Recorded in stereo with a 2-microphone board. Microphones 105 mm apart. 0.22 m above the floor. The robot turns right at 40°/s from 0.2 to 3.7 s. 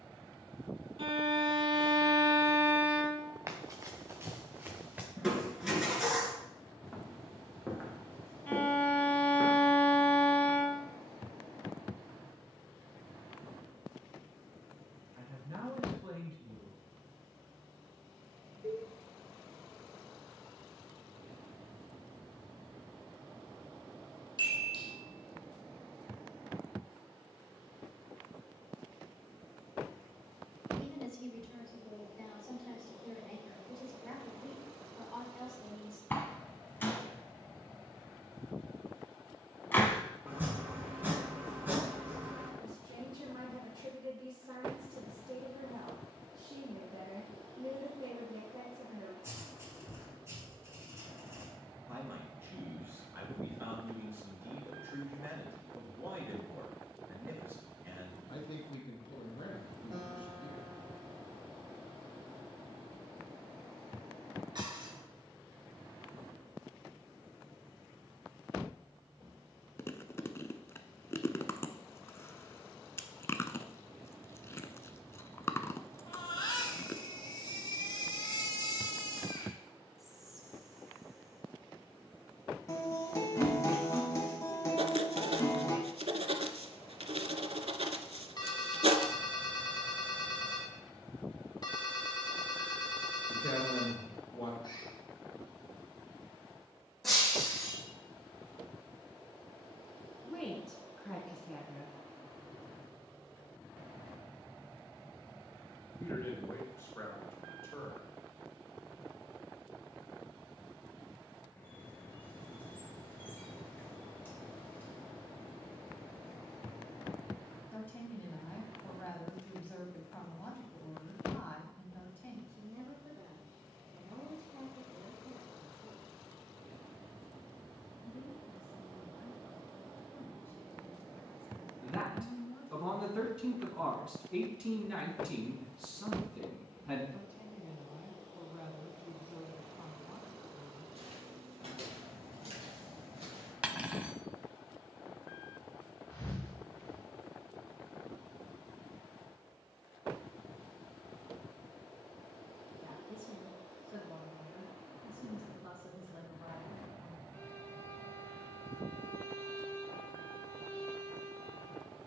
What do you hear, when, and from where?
1.0 s a violin: 95° right, 0.7 m; by 3.3 s straight ahead, 0.7 m
3.5 s running footsteps: 30° right (ahead or behind), 1.2 m; by 5.1 s 15° right (ahead or behind), 1.8 m
5.2 s crushing: 5° right (ahead or behind), 3 m
6.8 s footsteps: 5° left (ahead or behind), 4 m; by 9.5 s 50° right (ahead or behind), 3 m
8.5 s a violin: 20° left (ahead or behind), 0.8 m
15.2 s a man speaking: 50° right (ahead or behind), 3 m
18.6 s a cowbell: 20° right (ahead or behind), 0.8 m
24.4 s a chime: 55° right (ahead or behind), 1.8 m
30.8 s a woman speaking: centre (ahead or behind), 4 m
36.1 s a door slam: 20° left (ahead or behind), 1.1 m
40.3 s chopping: 20° right (ahead or behind), 2 m
42.6 s a woman speaking: 50° right (ahead or behind), 4 m
49.2 s writing: 30° right (ahead or behind), 3 m
51.9 s a man speaking: 25° right (ahead or behind), 3 m
58.3 s a man speaking: 60° left (ahead or behind), 1.9 m
59.9 s a guitar: 45° right (ahead or behind), 3.5 m
64.5 s dishes clattering: 50° right (ahead or behind), 1.9 m
69.8 s chewing: 30° left (ahead or behind), 0.5 m
76.1 s a baby crying: 50° left (ahead or behind), 1.6 m
80.0 s whispering: 5° right (ahead or behind), 1.7 m
82.7 s a guitar: 35° left (ahead or behind), 2 m
84.8 s writing: 85° right, 0.5 m
88.4 s a ringtone: 45° left (ahead or behind), 1.3 m
93.3 s a man speaking: 50° left (ahead or behind), 3 m
94.6 s a bird: 45° left (ahead or behind), 1.6 m
97.0 s breaking glass: centre (ahead or behind), 3 m
100.2 s a woman speaking: 5° left (ahead or behind), 2.5 m
106.0 s a man speaking: 25° left (ahead or behind), 3 m
111.6 s a squeak: 20° left (ahead or behind), 2.0 m
117.7 s a woman speaking: 20° left (ahead or behind), 1.3 m
122.5 s a woman speaking: 35° right (ahead or behind), 5 m
128.1 s a woman speaking: 25° left (ahead or behind), 2 m
131.8 s a man speaking: 10° right (ahead or behind), 2.5 m
137.1 s a woman speaking: 20° right (ahead or behind), 1.7 m
140.9 s footsteps: 85° right, 2.5 m
143.6 s cutlery clinking: 15° right (ahead or behind), 0.6 m
146.1 s a thud: 30° left (ahead or behind), 2 m
152.8 s a woman speaking: 60° right (ahead or behind), 4 m
157.3 s a violin: 20° left (ahead or behind), 1.0 m